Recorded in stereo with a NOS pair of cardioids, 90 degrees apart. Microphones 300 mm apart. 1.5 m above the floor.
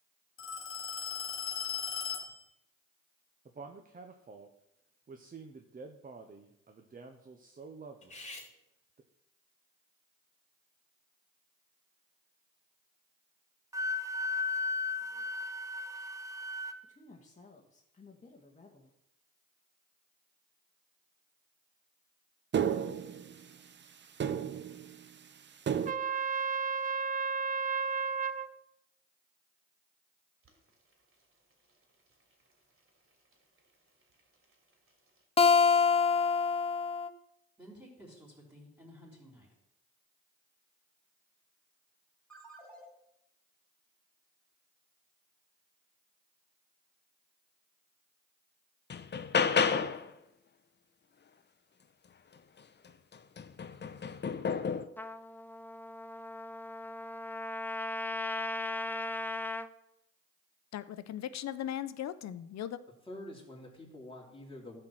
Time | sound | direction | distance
0.4 | a phone ringing | 45° left | 3 m
3.5 | a man speaking | 30° right | 1.0 m
8.0 | cutlery clinking | 20° left | 3 m
13.7 | a flute | 10° right | 0.9 m
16.8 | a woman speaking | 25° left | 1.7 m
22.5 | tapping | 35° right | 0.7 m
25.9 | a trumpet | 25° right | 0.6 m
30.4 | boiling | 45° right | 3 m
35.4 | a guitar | 20° left | 0.6 m
37.6 | a woman speaking | 10° right | 4.5 m
42.3 | a ringtone | 5° left | 3.5 m
48.9 | hammering | 35° left | 0.7 m
55.0 | a trumpet | 5° left | 0.5 m
60.7 | a woman speaking | 60° left | 0.7 m
62.9 | a man speaking | 15° left | 3.5 m